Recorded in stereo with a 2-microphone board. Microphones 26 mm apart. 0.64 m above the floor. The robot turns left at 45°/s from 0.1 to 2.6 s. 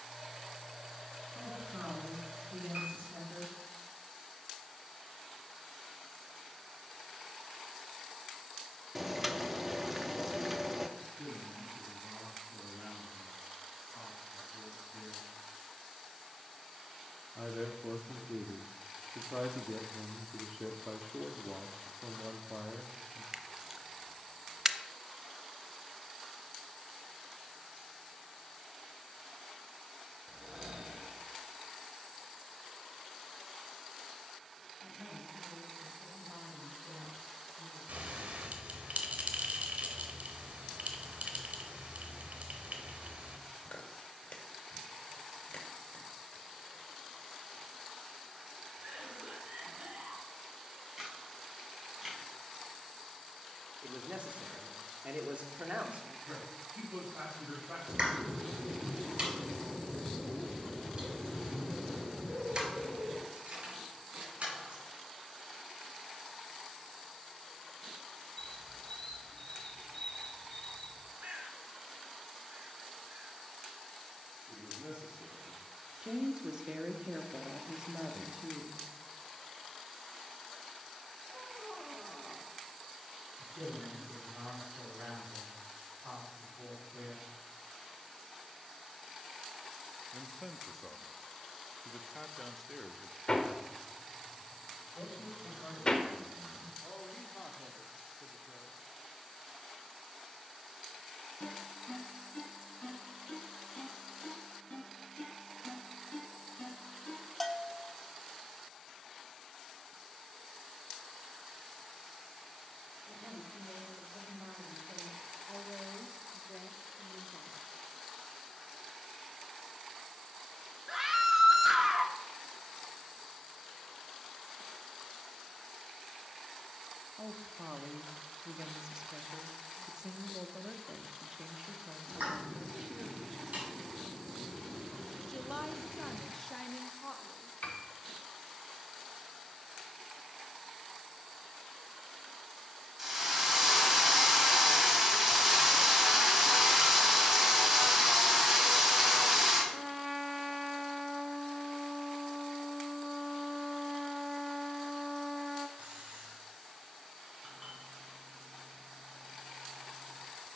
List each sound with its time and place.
1.4 s a woman speaking: 30° right, 6 m; by 3.5 s 90° right, 6 m
2.7 s a piano: 75° right (ahead or behind), 4 m
8.9 s boiling: 10° right (ahead or behind), 0.6 m
11.0 s a man speaking: 25° right (ahead or behind), 5 m
17.4 s a man speaking: 10° right (ahead or behind), 0.7 m
23.3 s a camera shutter: 20° right (ahead or behind), 0.5 m
30.3 s a whoosh: 40° right (ahead or behind), 0.8 m
34.8 s a woman speaking: 80° right, 4 m
37.9 s a bell: 80° right, 1.2 m
43.6 s chewing: 55° left (ahead or behind), 1.7 m
48.8 s a cough: 60° right (ahead or behind), 2.5 m
51.0 s a camera shutter: 20° right (ahead or behind), 4 m
53.8 s a man speaking: 55° right (ahead or behind), 1.1 m
56.2 s a man speaking: 75° right (ahead or behind), 4.5 m
57.9 s a pop: 35° right (ahead or behind), 3 m
63.4 s keys jangling: 55° right (ahead or behind), 4.5 m
68.4 s a squeak: 25° left (ahead or behind), 4 m
71.2 s a bird: 60° right (ahead or behind), 1.6 m
74.5 s a man speaking: 45° right (ahead or behind), 5 m
76.0 s a woman speaking: 35° right (ahead or behind), 1.0 m
81.3 s a squeak: 5° right (ahead or behind), 0.7 m
83.4 s a man speaking: 40° right (ahead or behind), 6 m
90.1 s a man speaking: 5° left (ahead or behind), 0.5 m
93.3 s hammering: 30° left (ahead or behind), 1.3 m
95.0 s a man speaking: 40° left (ahead or behind), 3.5 m
96.8 s a man speaking: 35° left (ahead or behind), 1.0 m
101.4 s a ringtone: 50° left (ahead or behind), 4 m
107.4 s a bell: 5° left (ahead or behind), 0.5 m
113.1 s a woman speaking: 80° right, 2.5 m
115.5 s a woman speaking: 35° right (ahead or behind), 0.9 m
120.9 s a scream: 15° right (ahead or behind), 0.9 m
127.2 s a woman speaking: 30° right (ahead or behind), 0.7 m
132.1 s a pop: 70° right (ahead or behind), 5 m
135.2 s a woman speaking: 10° left (ahead or behind), 0.7 m
137.6 s a piano: 70° left (ahead or behind), 1.2 m
143.0 s a drill: 15° right (ahead or behind), 3 m
149.7 s a trumpet: 10° right (ahead or behind), 0.7 m
155.8 s a hiss: 65° right (ahead or behind), 3 m
157.4 s dishes clattering: 15° right (ahead or behind), 3.5 m